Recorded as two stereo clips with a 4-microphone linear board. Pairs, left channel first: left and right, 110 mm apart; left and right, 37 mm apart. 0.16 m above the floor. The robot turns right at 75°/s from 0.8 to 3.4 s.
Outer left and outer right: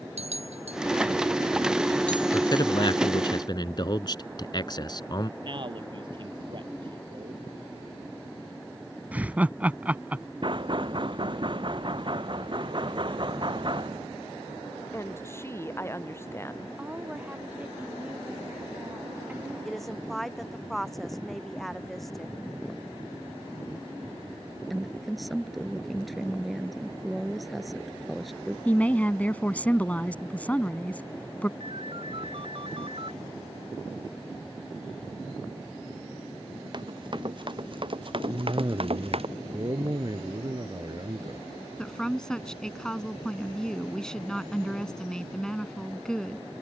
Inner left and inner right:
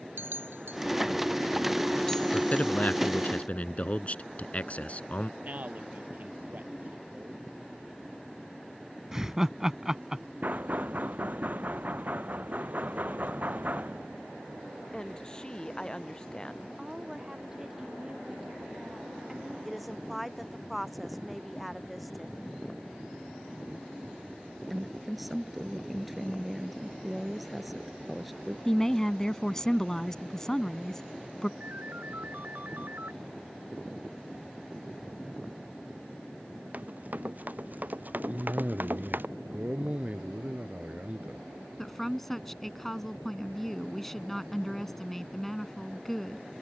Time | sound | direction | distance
0.2 | a bell | 75° right (ahead or behind) | ?
2.3 | a man speaking | 40° left | ?
5.4 | a man speaking | 45° right (ahead or behind) | ?
9.1 | laughter | 15° right (ahead or behind) | ?
10.4 | knocking | 45° right (ahead or behind) | ?
14.9 | a woman speaking | 25° left (ahead or behind) | ?
16.8 | a woman speaking | 15° right (ahead or behind) | ?
19.6 | a woman speaking | centre (ahead or behind) | ?
24.7 | a woman speaking | centre (ahead or behind) | ?
28.6 | a woman speaking | 15° left (ahead or behind) | ?
31.6 | a ringtone | 55° right (ahead or behind) | ?
36.7 | running footsteps | 45° right (ahead or behind) | ?
38.3 | a cough | 40° right (ahead or behind) | ?
41.8 | a woman speaking | 5° left (ahead or behind) | ?